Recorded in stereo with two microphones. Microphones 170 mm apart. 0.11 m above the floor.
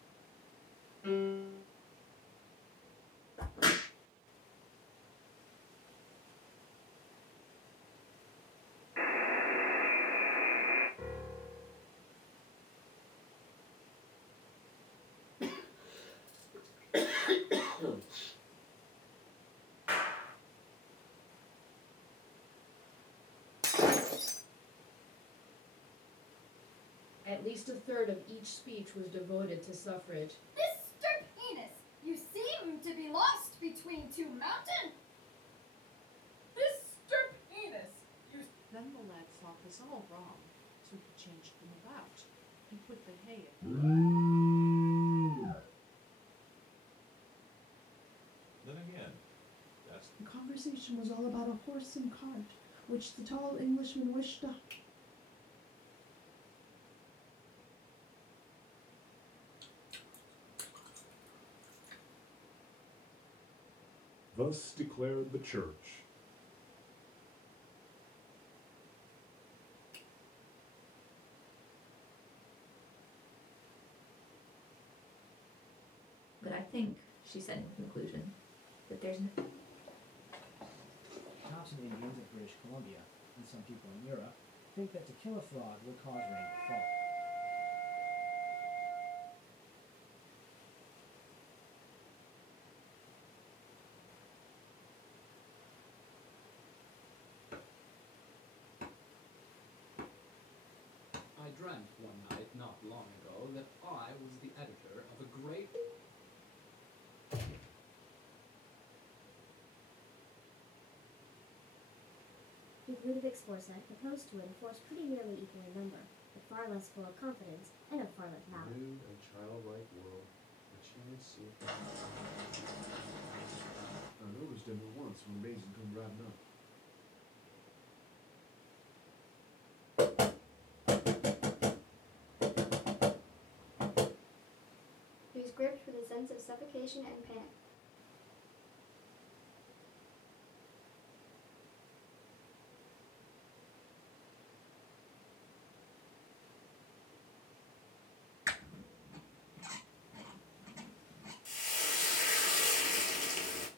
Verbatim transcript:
At least a third of each speech was devoted to suffrage. Mister Penis, you seem to be lost between two mountains. Mister Penis, you... Then the lad thought this all wrong, so he changed them about and put the hay in. Then again, that's... The conversation was all about a horse and cart, which the tall Englishman wished to... Thus declared the church. But I think, she said in conclusion, that there's no... Tops of the Indians of British Columbia, and some people in Europe, think that to kill a frog would cause rain to fall. I dreamt one night, not long ago, that I was the editor of a great... With Ludovic's foresight, the post would enforce pretty nearly equal in number, but far less full of confidence and of far less valor. New and childlike world, a chance of... I noticed him at once when Mason come riding up. Gripped with a sense of suffocation and panic.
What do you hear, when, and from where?
1.0 s a piano: 15° left (ahead or behind), 1.3 m
3.4 s a crack: 25° left (ahead or behind), 0.6 m
9.0 s a buzzer: 10° left (ahead or behind), 1.8 m
11.0 s a piano: 10° right (ahead or behind), 0.8 m
15.4 s a cough: 5° right (ahead or behind), 1.4 m
19.9 s a clap: 10° right (ahead or behind), 1.0 m
23.6 s breaking glass: 25° right (ahead or behind), 0.5 m
27.2 s a woman speaking: 20° left (ahead or behind), 1.7 m
30.6 s a shout: 20° right (ahead or behind), 1.5 m
36.6 s a shout: 25° left (ahead or behind), 1.3 m
38.7 s a woman speaking: 5° right (ahead or behind), 1.2 m
43.6 s an alarm: 10° right (ahead or behind), 0.8 m
48.6 s a man speaking: 25° right (ahead or behind), 1.4 m
50.2 s a woman speaking: 20° right (ahead or behind), 1.4 m
54.7 s a finger snap: 20° left (ahead or behind), 1.5 m
59.6 s chewing: 70° right (ahead or behind), 1.1 m
64.3 s a man speaking: 15° right (ahead or behind), 1.1 m
69.9 s a finger snap: 15° right (ahead or behind), 1.0 m
76.4 s a woman speaking: 25° left (ahead or behind), 1.2 m
79.4 s footsteps: 65° left (ahead or behind), 0.8 m; by 82.2 s 50° right (ahead or behind), 1.3 m
81.5 s a man speaking: 35° left (ahead or behind), 1.8 m
86.1 s a flute: 55° left (ahead or behind), 0.7 m
97.5 s chopping: 60° right (ahead or behind), 1.3 m
101.4 s a man speaking: 20° left (ahead or behind), 1.4 m
105.7 s a cowbell: 35° right (ahead or behind), 1.2 m
107.3 s a gunshot: 40° left (ahead or behind), 1.5 m
112.9 s a woman speaking: 20° right (ahead or behind), 1.1 m
118.5 s a man speaking: 10° right (ahead or behind), 1.9 m
121.6 s frying: 15° right (ahead or behind), 1.4 m
124.2 s a man speaking: 10° right (ahead or behind), 1.1 m
130.0 s knocking: 45° right (ahead or behind), 1.4 m
135.3 s a woman speaking: 10° left (ahead or behind), 1.1 m
148.5 s a squeak: 20° right (ahead or behind), 0.5 m
151.4 s frying: 50° left (ahead or behind), 0.7 m